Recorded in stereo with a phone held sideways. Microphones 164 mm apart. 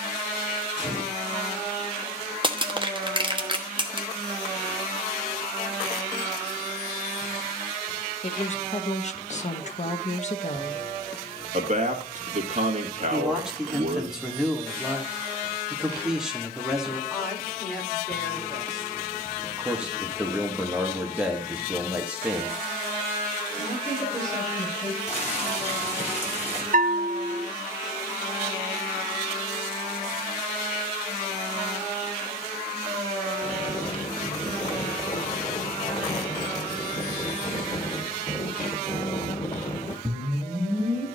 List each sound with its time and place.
0.8 s a gunshot: 30° left (ahead or behind), 7.5 m
2.4 s crushing: 30° right (ahead or behind), 1.1 m
8.2 s a woman speaking: 45° left (ahead or behind), 1.0 m
11.5 s a man speaking: 50° right (ahead or behind), 2 m
13.1 s a man speaking: 5° right (ahead or behind), 1.7 m
17.1 s a woman speaking: centre (ahead or behind), 3.5 m
19.4 s a man speaking: 5° right (ahead or behind), 1.4 m
23.5 s a woman speaking: 5° left (ahead or behind), 4.5 m
25.1 s boiling: 40° left (ahead or behind), 3.5 m
26.7 s a bell: 60° right (ahead or behind), 1.0 m
33.4 s snoring: 35° left (ahead or behind), 1.3 m
40.0 s a whoosh: 20° right (ahead or behind), 3 m